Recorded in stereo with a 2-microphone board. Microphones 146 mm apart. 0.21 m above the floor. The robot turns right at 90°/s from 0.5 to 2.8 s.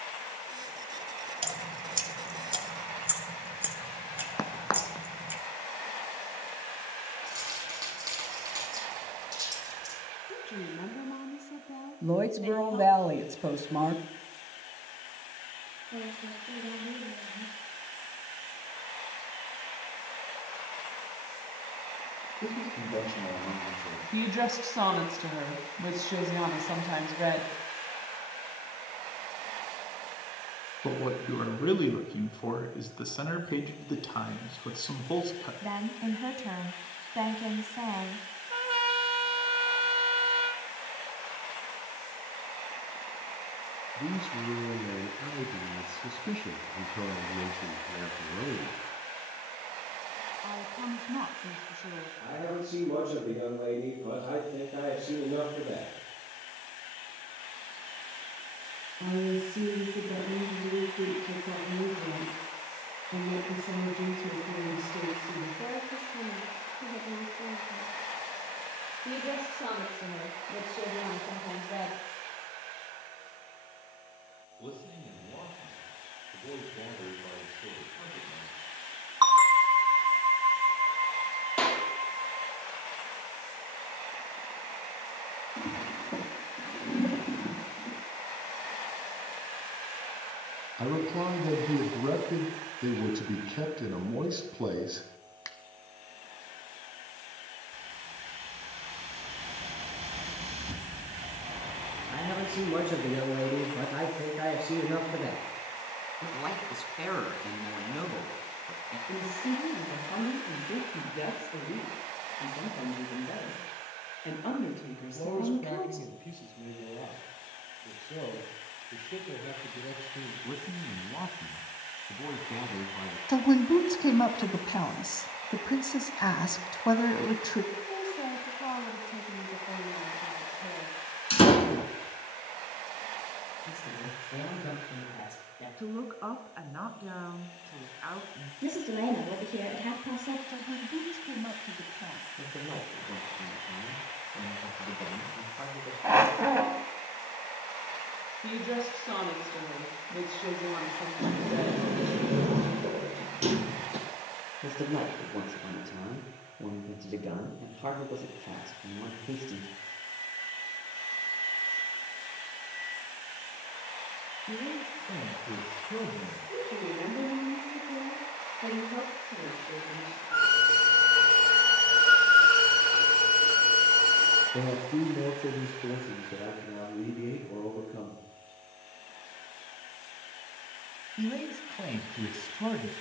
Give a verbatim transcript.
Don't you remember Mom Isabel? Lloydsboro Valley, it's postmarked. This was conventional among the children. He addressed sonnets to her, which Josiana sometimes read. But what you are really looking for is the center page of the Times with some holes cut. Then, in her turn, Spankin sang. These rural men eyed me with suspicion until I mentioned macaroni. I promise not, Mister Sherwood. I haven't seen much of the young lady, but I think I have seen enough for that. I will see that that end of the recruit take out no grunt, and let the sergeants make their mistakes see the Forrest is coming. He has nice glasses. He addressed sonnets to her, which Josiana sometimes read. Listening and watching, the boys gathered by the silver trumpet note. I replied that he had directed they were to be kept in a moist place I haven't seen much of the young lady, but I think I have seen enough for that. Her life is fairer and more noble for any. In a city with one hundred fifty deaths a week, and sometimes even better, and undertakers sit on the council. And pieces may go out. If so, the ship will have to get upstream. Listening and watching, the boys gathered by the... So when Boots came up to the palace, the princess asked whether it were true. They said Papa would have taken me before now if I had cared. Instantly, they all jumped from the pads. To look up and not down, to look out and... Missus Delano will be here at half past seven. So when Boots came up to the palace... But delightful once upon a time, going into the gun and fired a... He addressed sonnets to her, which Josiana sometimes read. Was delightful once upon a time, one invented a gun, and hardly was it fast when one Hastings... Elaine's claims were extraordinary. Don't you remember, Mom Isabel? How you helped so much with them? There are few mortal misfortunes that I cannot alleviate or overcome. Elaine's claim to extraordinary...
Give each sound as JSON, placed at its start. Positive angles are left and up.
{"t": 1.4, "sound": "dripping", "side_deg": -40, "distance_m": 1.2}
{"t": 4.4, "sound": "a crack", "side_deg": 25, "distance_m": 1.1}
{"t": 7.2, "sound": "keys jangling", "side_deg": -25, "distance_m": 5.5}
{"t": 10.3, "sound": "a woman speaking", "side_deg": 50, "distance_m": 1.4}
{"t": 12.0, "sound": "a woman speaking", "side_deg": -20, "distance_m": 1.0}
{"t": 15.9, "sound": "a woman speaking", "side_deg": -60, "distance_m": 4.5}
{"t": 22.4, "sound": "a man speaking", "side_deg": 30, "distance_m": 8.0}
{"t": 24.1, "sound": "a woman speaking", "side_deg": -25, "distance_m": 1.3}
{"t": 30.8, "sound": "a man speaking", "side_deg": 30, "distance_m": 1.8}
{"t": 35.6, "sound": "a woman speaking", "side_deg": -25, "distance_m": 1.3}
{"t": 38.5, "sound": "a trumpet", "side_deg": -40, "distance_m": 1.2}
{"t": 44.0, "sound": "a man speaking", "side_deg": -5, "distance_m": 1.6}
{"t": 50.4, "sound": "a woman speaking", "side_deg": -45, "distance_m": 1.3}
{"t": 52.2, "sound": "a man speaking", "side_deg": -60, "distance_m": 7.0}
{"t": 59.0, "sound": "a woman speaking", "side_deg": -75, "distance_m": 5.0}
{"t": 65.6, "sound": "a woman speaking", "side_deg": 15, "distance_m": 7.0}
{"t": 69.0, "sound": "a woman speaking", "side_deg": 10, "distance_m": 4.5}
{"t": 74.6, "sound": "a man speaking", "side_deg": 40, "distance_m": 9.5}
{"t": 79.2, "sound": "a bell", "side_deg": -30, "distance_m": 1.3}
{"t": 81.6, "sound": "a clap", "side_deg": 5, "distance_m": 4.5}
{"t": 85.6, "sound": "a toilet flushing", "side_deg": 25, "distance_m": 3.5}
{"t": 90.8, "sound": "a man speaking", "side_deg": -30, "distance_m": 1.9}
{"t": 95.5, "sound": "a finger snap", "side_deg": 25, "distance_m": 1.2}
{"t": 97.7, "sound": "a whoosh", "side_deg": -50, "distance_m": 1.2}
{"t": 102.1, "sound": "a man speaking", "side_deg": -10, "distance_m": 3.0}
{"t": 106.2, "sound": "a man speaking", "side_deg": -5, "distance_m": 2.5}
{"t": 109.1, "sound": "a woman speaking", "side_deg": 55, "distance_m": 4.5}
{"t": 115.0, "sound": "a man speaking", "side_deg": 65, "distance_m": 4.0}
{"t": 120.4, "sound": "a man speaking", "side_deg": 15, "distance_m": 1.3}
{"t": 123.3, "sound": "a woman speaking", "side_deg": 30, "distance_m": 1.1}
{"t": 127.7, "sound": "a woman speaking", "side_deg": 35, "distance_m": 1.5}
{"t": 131.3, "sound": "a door slam", "side_deg": 40, "distance_m": 1.9}
{"t": 133.7, "sound": "a man speaking", "side_deg": 45, "distance_m": 4.0}
{"t": 135.8, "sound": "a woman speaking", "side_deg": -10, "distance_m": 2.0}
{"t": 138.6, "sound": "a woman speaking", "side_deg": -60, "distance_m": 3.0}
{"t": 140.5, "sound": "a woman speaking", "side_deg": -20, "distance_m": 1.4}
{"t": 142.4, "sound": "a man speaking", "side_deg": -15, "distance_m": 5.5}
{"t": 146.0, "sound": "a squeak", "side_deg": -20, "distance_m": 0.7}
{"t": 148.4, "sound": "a woman speaking", "side_deg": -35, "distance_m": 6.5}
{"t": 151.2, "sound": "a sliding door", "side_deg": -50, "distance_m": 2.0}
{"t": 154.6, "sound": "a man speaking", "side_deg": -55, "distance_m": 4.0}
{"t": 159.8, "sound": "a flute", "side_deg": -40, "distance_m": 5.5}
{"t": 164.5, "sound": "a man speaking", "side_deg": 20, "distance_m": 3.5}
{"t": 166.5, "sound": "a woman speaking", "side_deg": -50, "distance_m": 8.0}
{"t": 170.3, "sound": "a violin", "side_deg": 20, "distance_m": 4.5}
{"t": 174.5, "sound": "a man speaking", "side_deg": 25, "distance_m": 3.5}
{"t": 181.2, "sound": "a man speaking", "side_deg": 5, "distance_m": 1.4}